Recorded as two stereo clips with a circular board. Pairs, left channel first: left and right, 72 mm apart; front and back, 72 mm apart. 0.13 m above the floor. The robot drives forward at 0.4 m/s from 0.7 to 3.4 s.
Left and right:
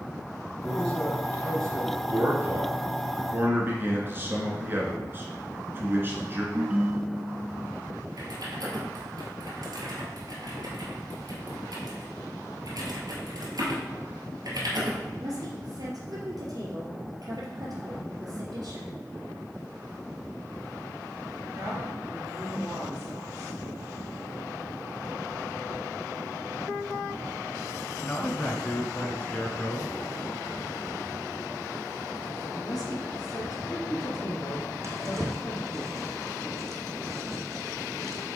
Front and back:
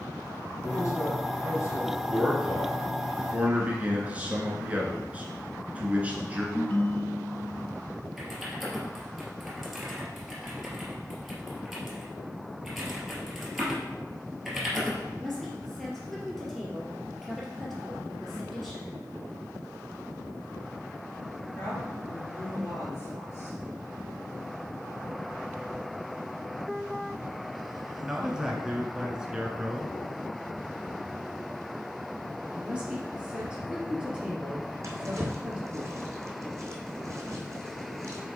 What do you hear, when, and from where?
0.6 s a man speaking: 10° left, 2 m; by 1.8 s 15° left, 1.7 m
1.9 s a man speaking: 95° right, 1.7 m; by 6.4 s 125° right, 1.8 m
6.5 s a ringtone: 30° right, 0.7 m
8.2 s typing on a keyboard: 90° right, 2 m
15.1 s a woman speaking: 85° right, 3 m
21.6 s a woman speaking: 45° right, 3 m
28.0 s a man speaking: 115° left, 1.2 m
32.5 s a woman speaking: 105° left, 3 m
34.8 s a drawer: 135° right, 1.5 m